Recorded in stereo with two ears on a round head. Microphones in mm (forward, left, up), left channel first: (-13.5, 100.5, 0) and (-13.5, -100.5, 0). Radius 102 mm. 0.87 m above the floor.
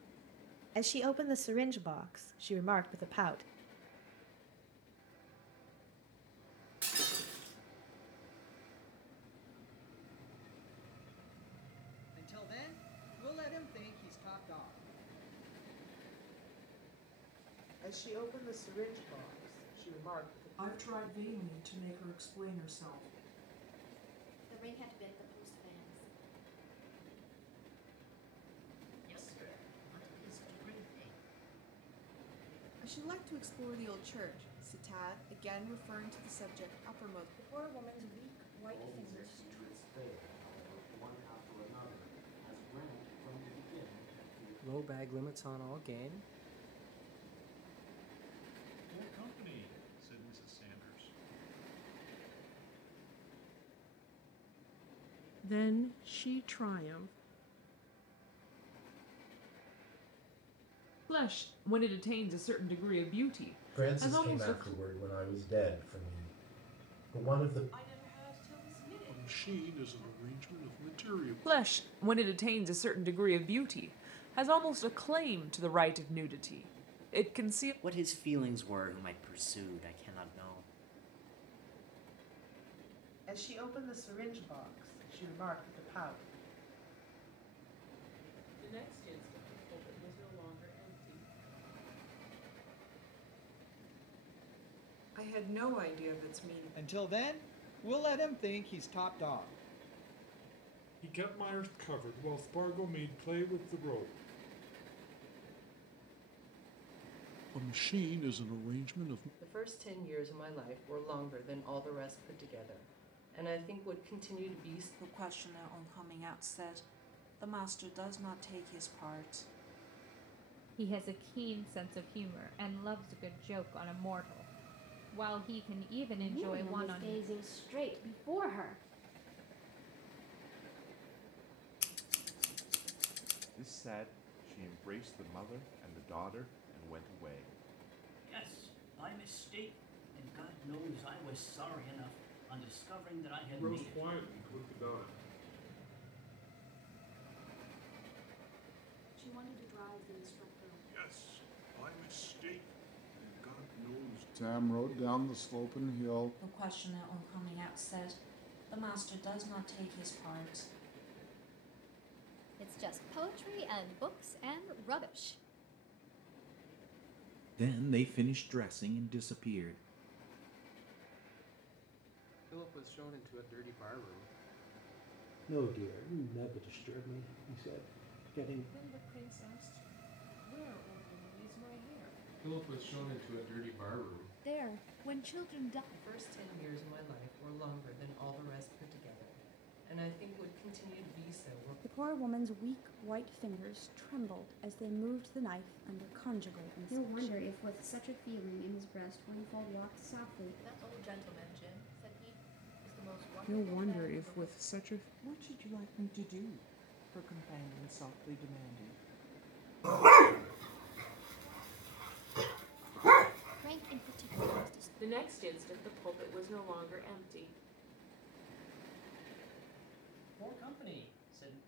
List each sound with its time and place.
0.8 s a woman speaking: 30° right (ahead or behind), 0.9 m
6.8 s breaking glass: 10° right (ahead or behind), 8 m
12.2 s a woman speaking: 45° left (ahead or behind), 1.6 m
17.8 s a woman speaking: 20° left (ahead or behind), 3.5 m
20.6 s a woman speaking: 20° right (ahead or behind), 8 m
24.5 s a woman speaking: 35° left (ahead or behind), 3.5 m
29.1 s a man speaking: 40° right (ahead or behind), 9 m
32.8 s a woman speaking: 25° right (ahead or behind), 1.4 m
37.4 s a woman speaking: centre (ahead or behind), 4 m
38.7 s a man speaking: 15° right (ahead or behind), 8 m
44.6 s a man speaking: 15° right (ahead or behind), 0.9 m
48.9 s a man speaking: 40° right (ahead or behind), 4.5 m
55.4 s a woman speaking: 50° left (ahead or behind), 0.5 m
61.1 s a woman speaking: 65° left (ahead or behind), 0.9 m
63.8 s a man speaking: 15° left (ahead or behind), 4.5 m
67.7 s a woman speaking: 5° left (ahead or behind), 8.5 m
69.1 s a man speaking: 60° right (ahead or behind), 2 m
71.5 s a woman speaking: 10° right (ahead or behind), 0.8 m
77.8 s a man speaking: 40° right (ahead or behind), 1.7 m
83.3 s a woman speaking: 5° right (ahead or behind), 5 m
88.6 s a woman speaking: 10° right (ahead or behind), 10 m
95.2 s a woman speaking: 80° right, 3 m
96.8 s a woman speaking: 30° left (ahead or behind), 0.9 m
101.0 s a man speaking: 40° left (ahead or behind), 2.5 m
107.5 s a man speaking: 20° right (ahead or behind), 0.7 m
109.4 s a woman speaking: 5° right (ahead or behind), 4 m
115.0 s a woman speaking: 15° right (ahead or behind), 1.6 m
120.8 s a woman speaking: 20° right (ahead or behind), 0.8 m
126.2 s a woman speaking: centre (ahead or behind), 2 m
131.8 s scissors: 45° left (ahead or behind), 0.7 m
133.6 s a man speaking: centre (ahead or behind), 1.1 m
138.3 s a man speaking: 5° right (ahead or behind), 6 m
143.5 s a man speaking: 50° left (ahead or behind), 2.5 m
149.2 s a woman speaking: centre (ahead or behind), 9 m
150.9 s a man speaking: 65° right (ahead or behind), 2.5 m
154.3 s a man speaking: 20° left (ahead or behind), 0.9 m
156.4 s a woman speaking: 20° left (ahead or behind), 5 m
162.6 s a woman speaking: 25° right (ahead or behind), 1.1 m
167.6 s a man speaking: 40° right (ahead or behind), 0.8 m
172.5 s a man speaking: 15° left (ahead or behind), 2.0 m
175.5 s a man speaking: 30° left (ahead or behind), 1.7 m
178.7 s a woman speaking: 5° left (ahead or behind), 4.5 m
182.4 s a man speaking: 10° left (ahead or behind), 5.5 m
184.4 s a woman speaking: 35° left (ahead or behind), 0.7 m
185.9 s a woman speaking: 50° right (ahead or behind), 4.5 m
191.8 s a woman speaking: 20° right (ahead or behind), 1.0 m
196.9 s a woman speaking: 45° left (ahead or behind), 1.2 m
200.6 s a woman speaking: 5° right (ahead or behind), 3.5 m
203.5 s a woman speaking: 40° left (ahead or behind), 0.6 m
205.2 s a woman speaking: 10° left (ahead or behind), 1.2 m
209.8 s a dog barking: 20° right (ahead or behind), 3.5 m
213.6 s a woman speaking: 55° right (ahead or behind), 1.6 m
215.0 s a woman speaking: 10° right (ahead or behind), 3.5 m
220.4 s a man speaking: 20° left (ahead or behind), 5.5 m